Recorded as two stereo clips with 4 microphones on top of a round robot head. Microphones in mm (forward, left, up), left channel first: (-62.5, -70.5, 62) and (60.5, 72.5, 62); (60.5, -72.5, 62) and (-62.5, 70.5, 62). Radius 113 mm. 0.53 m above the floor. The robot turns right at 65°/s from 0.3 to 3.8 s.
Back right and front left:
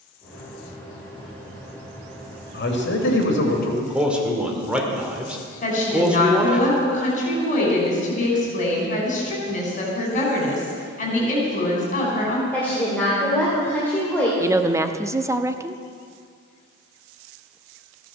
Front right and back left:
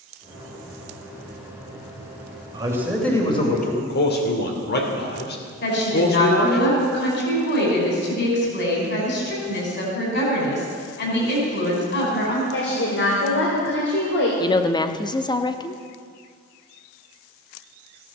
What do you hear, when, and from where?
2.5 s a man speaking: 165° right, 2.5 m; by 3.8 s 85° right, 2.5 m
3.9 s a man speaking: 35° right, 2.5 m
5.6 s a woman speaking: 80° right, 5 m
12.5 s a woman speaking: 50° right, 2.5 m
14.4 s a woman speaking: 10° right, 0.8 m